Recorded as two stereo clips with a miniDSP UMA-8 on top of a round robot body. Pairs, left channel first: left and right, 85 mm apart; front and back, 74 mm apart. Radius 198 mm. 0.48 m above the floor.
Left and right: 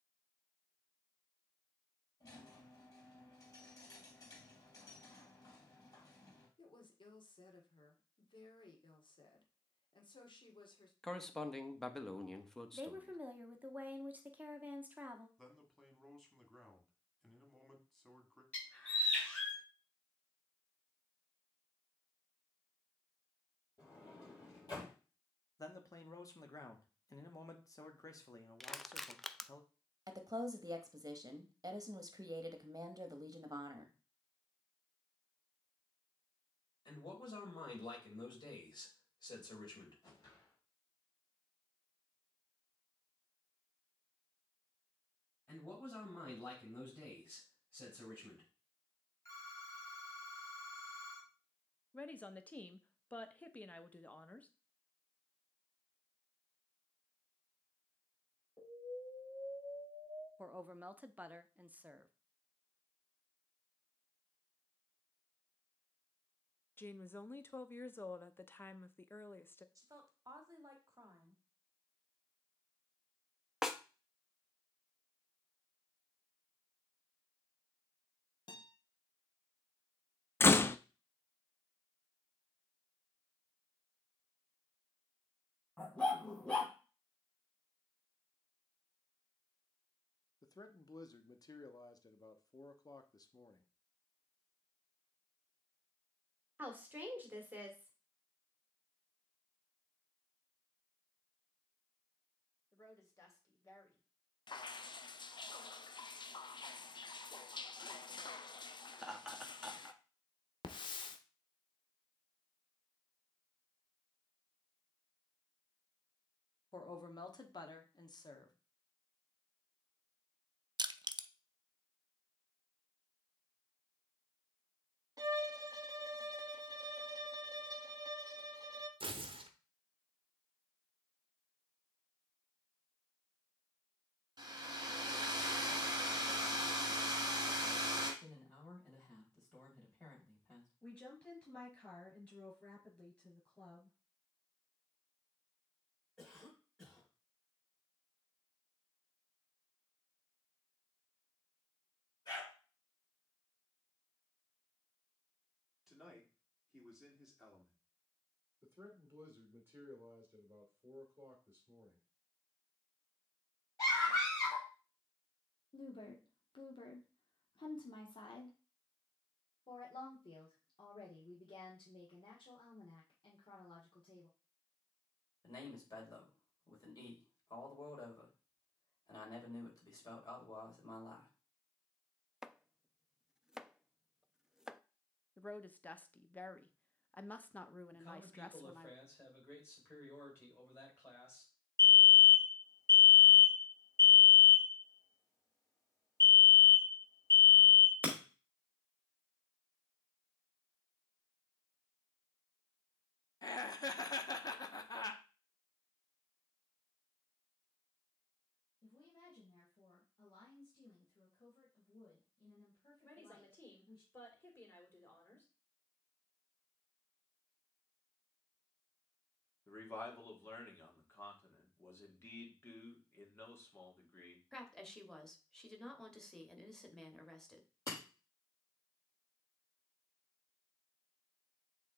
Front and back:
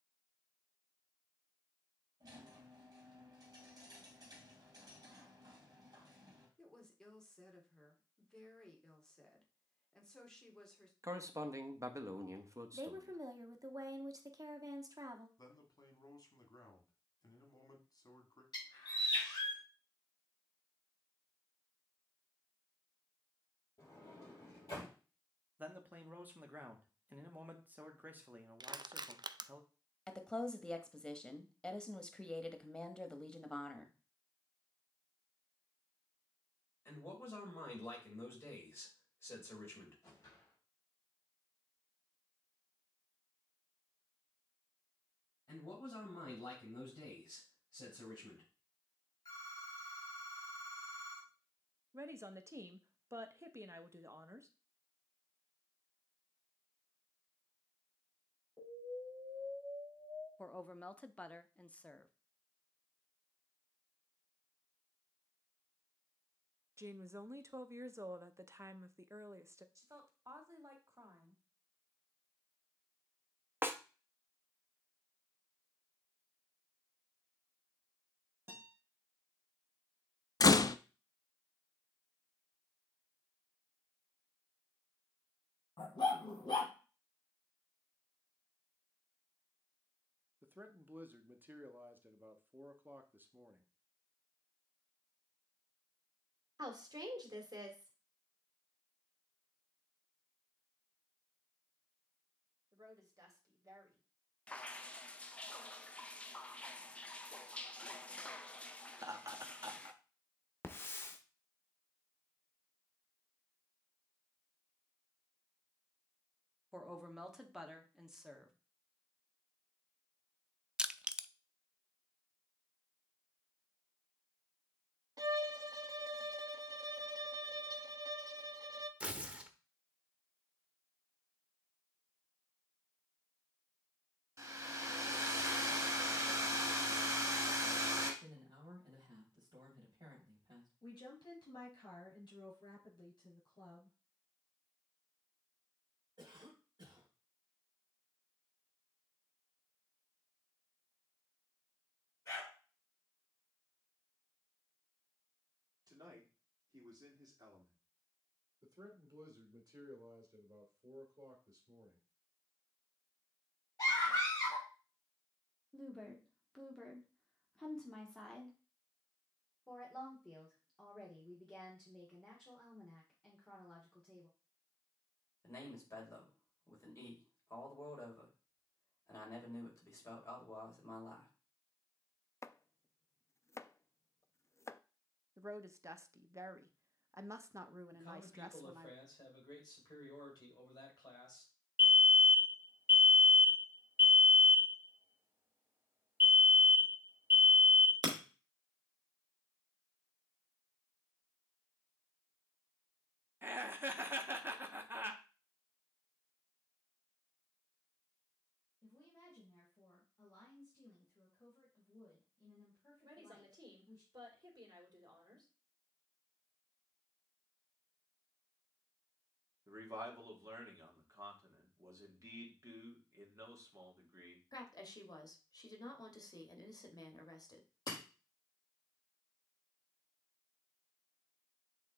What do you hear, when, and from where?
2.2 s a squeak: 140° left, 2.5 m
6.6 s a woman speaking: 80° left, 1.9 m
11.0 s a man speaking: 175° left, 1.2 m
12.7 s a woman speaking: 160° right, 1.4 m
15.4 s a man speaking: 5° left, 2 m
18.5 s a bird: 20° left, 3 m
23.8 s a sliding door: 45° left, 5.5 m
25.6 s a man speaking: 120° left, 1.4 m
28.6 s crushing: straight behind, 0.5 m
30.1 s a woman speaking: 75° right, 1.1 m
36.9 s a man speaking: 55° left, 2.5 m
40.0 s a whoosh: 45° left, 3.5 m
45.5 s a man speaking: 25° left, 4 m
49.2 s a phone ringing: 40° left, 3 m
51.9 s a woman speaking: 155° left, 1.0 m
58.6 s an explosion: 35° left, 4.5 m
60.4 s a woman speaking: 45° right, 0.8 m
66.8 s a woman speaking: 145° left, 0.8 m
69.8 s a woman speaking: 140° right, 1.8 m
73.6 s a snare drum: 170° right, 1.1 m
78.5 s a guitar: 120° left, 1.3 m
80.4 s a door slam: 30° left, 0.5 m
85.8 s a dog barking: 15° left, 2.5 m
90.4 s a man speaking: 120° left, 1.0 m
96.6 s a woman speaking: 155° right, 2.0 m
102.7 s a woman speaking: 140° left, 2.5 m
104.5 s dripping: 70° left, 0.7 m
108.9 s laughter: 170° right, 1.5 m
110.6 s a hiss: 60° left, 0.7 m
116.7 s a woman speaking: 95° left, 1.6 m
120.8 s crushing: 105° right, 0.6 m
125.2 s a violin: 140° right, 0.5 m
129.0 s tearing paper: 105° right, 0.7 m
134.4 s a hair dryer: 130° right, 1.8 m
138.2 s a man speaking: 165° left, 2.5 m
140.8 s a woman speaking: 15° left, 4.5 m
146.2 s a cough: 170° left, 2.5 m
152.2 s a dog barking: 50° left, 5 m
155.9 s a man speaking: 175° right, 2 m
158.6 s a man speaking: 150° right, 2 m
163.8 s a scream: 35° left, 5.5 m
165.7 s a woman speaking: 80° left, 1.4 m
169.7 s a woman speaking: 75° left, 2.0 m
175.4 s a man speaking: 45° left, 3 m
182.4 s chopping: 10° right, 0.6 m
185.4 s a woman speaking: 155° left, 0.9 m
187.9 s a man speaking: 30° left, 4 m
191.8 s a fire alarm: 130° left, 2.5 m
198.0 s breaking glass: 160° right, 1.6 m
203.4 s laughter: 125° left, 1.0 m
208.8 s a woman speaking: 55° left, 3 m
213.0 s a woman speaking: 155° left, 2.5 m
219.7 s a man speaking: 145° left, 2 m
224.5 s a woman speaking: 5° left, 1.6 m
227.9 s breaking glass: 35° left, 5 m